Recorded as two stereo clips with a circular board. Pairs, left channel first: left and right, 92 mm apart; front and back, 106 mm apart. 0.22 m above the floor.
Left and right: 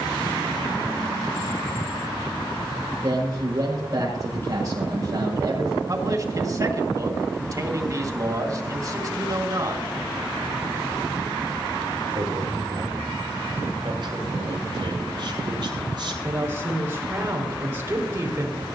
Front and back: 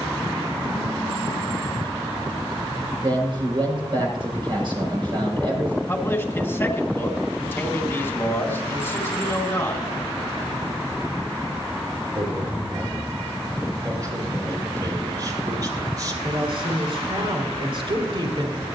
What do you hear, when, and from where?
3.0 s a man speaking: 140° right, 6.5 m
5.9 s a man speaking: 60° right, 2 m
12.2 s a man speaking: 125° right, 6 m
16.2 s a woman speaking: 150° right, 4 m